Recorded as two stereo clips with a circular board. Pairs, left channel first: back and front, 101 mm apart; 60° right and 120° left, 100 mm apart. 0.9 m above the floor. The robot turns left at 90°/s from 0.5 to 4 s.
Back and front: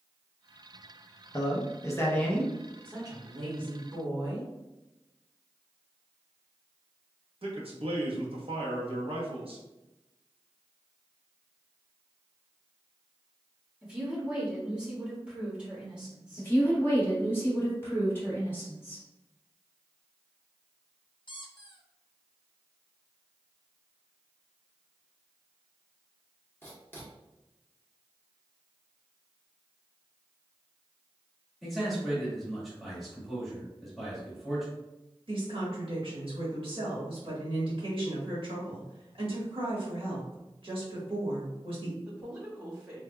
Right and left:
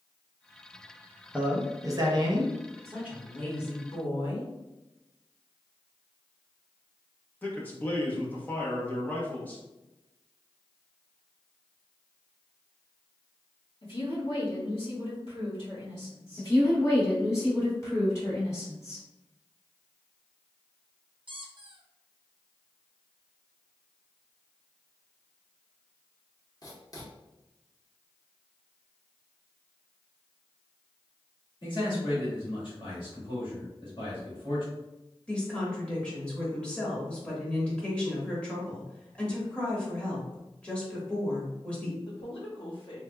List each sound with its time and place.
1.3 s a man speaking: 165° right, 0.7 m; by 2.5 s 90° left, 0.7 m
2.9 s a woman speaking: 65° left, 1.6 m; by 4.5 s 35° right, 1.6 m
7.4 s a man speaking: 15° left, 0.9 m
13.8 s a woman speaking: 75° right, 1.9 m
16.4 s a woman speaking: 115° right, 1.7 m
21.3 s a squeak: 145° left, 0.5 m
26.6 s writing: 110° right, 1.3 m
31.6 s a man speaking: 90° right, 1.9 m
35.3 s a woman speaking: 20° left, 1.5 m
42.0 s a woman speaking: 80° right, 1.9 m